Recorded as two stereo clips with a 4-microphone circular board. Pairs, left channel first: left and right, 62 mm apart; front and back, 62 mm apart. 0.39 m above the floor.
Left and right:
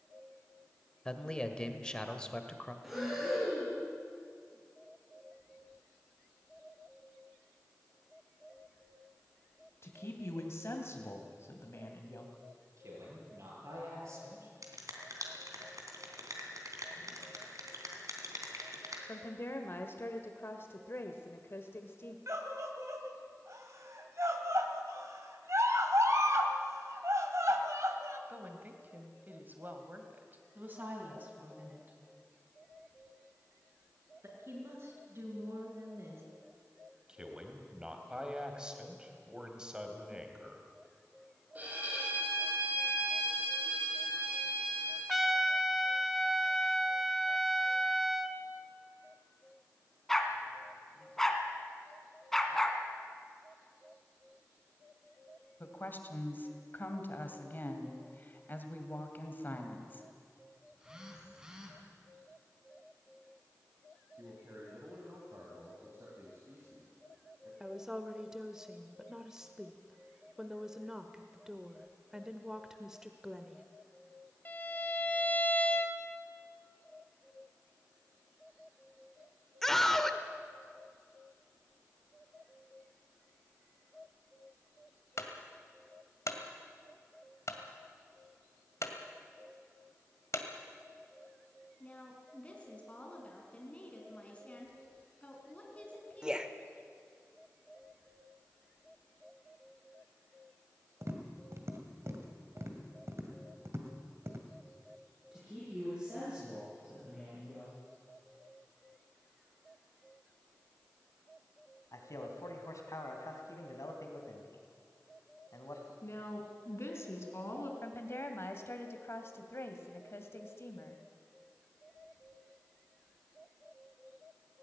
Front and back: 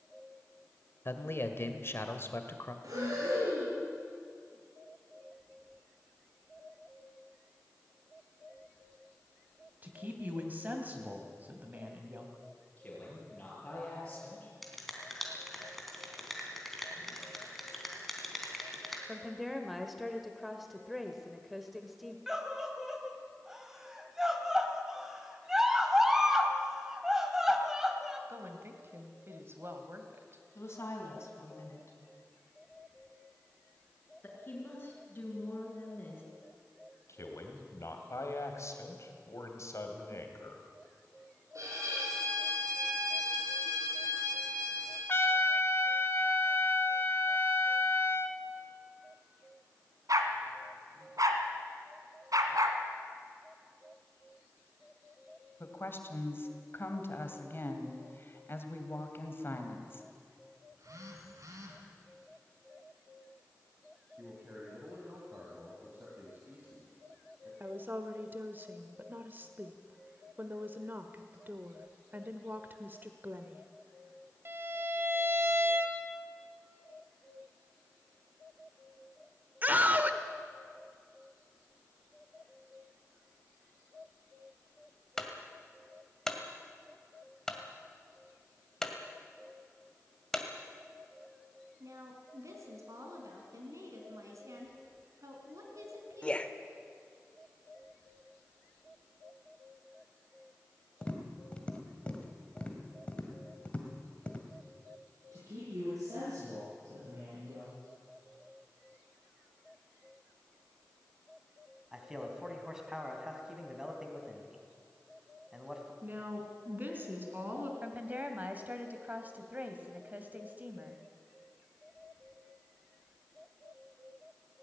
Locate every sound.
1.1 s a man speaking: 20° left, 1.7 m
2.8 s breathing: 175° right, 7 m
9.8 s a man speaking: 125° left, 2 m
12.8 s a man speaking: 65° right, 7 m
14.6 s a finger snap: 85° right, 3 m
19.1 s a woman speaking: 90° left, 1.3 m
22.3 s a scream: 100° right, 2 m
28.3 s a woman speaking: 140° right, 1.9 m
30.6 s a woman speaking: 40° right, 3.5 m
34.2 s a woman speaking: 55° right, 6 m
37.1 s a man speaking: 15° right, 2.5 m
41.5 s a violin: 150° right, 5 m
45.1 s a trumpet: straight ahead, 1.3 m
50.1 s a dog barking: 175° left, 1.7 m
55.6 s a woman speaking: 40° left, 2.5 m
60.7 s a phone buzzing: 165° right, 3.5 m
64.2 s a man speaking: 130° right, 3 m
67.6 s a woman speaking: 160° right, 1.1 m
74.5 s a violin: 140° left, 1.7 m
79.6 s a scream: 170° left, 0.9 m
85.2 s a clunk: 80° left, 2.0 m
91.8 s a woman speaking: 155° left, 4 m
96.2 s a man speaking: 35° right, 1.1 m
101.0 s tapping: 65° right, 2 m
105.3 s a man speaking: 165° right, 7.5 m
111.9 s a man speaking: 100° left, 3.5 m
116.0 s a woman speaking: 125° left, 3.5 m
117.8 s a woman speaking: 125° left, 2 m